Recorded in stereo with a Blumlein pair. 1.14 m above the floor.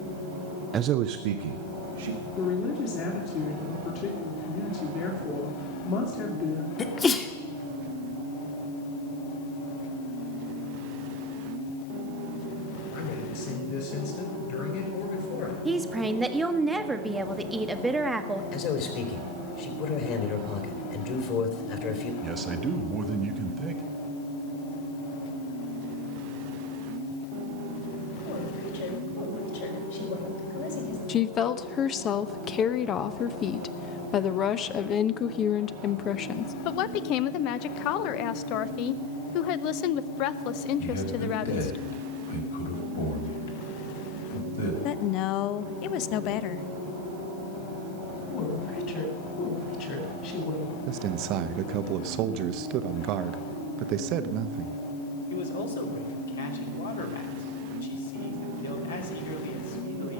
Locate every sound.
0.7 s a man speaking: 25° right, 0.6 m; by 2.2 s 75° right, 1.4 m
2.3 s a woman speaking: 40° left, 2.5 m
6.8 s a sneeze: 20° left, 1.7 m
12.9 s a man speaking: 45° left, 6 m
15.7 s a woman speaking: 10° right, 1.2 m
18.5 s a man speaking: 40° left, 3 m
22.2 s a man speaking: 20° right, 1.6 m
28.2 s a woman speaking: 60° left, 4.5 m
31.1 s a woman speaking: 30° left, 0.7 m
36.6 s a woman speaking: 40° left, 0.7 m
40.8 s a man speaking: 70° left, 4 m
44.8 s a woman speaking: 40° left, 0.6 m
48.3 s a woman speaking: 40° left, 3.5 m
50.9 s a man speaking: 40° right, 0.9 m
55.3 s a man speaking: 70° left, 2.5 m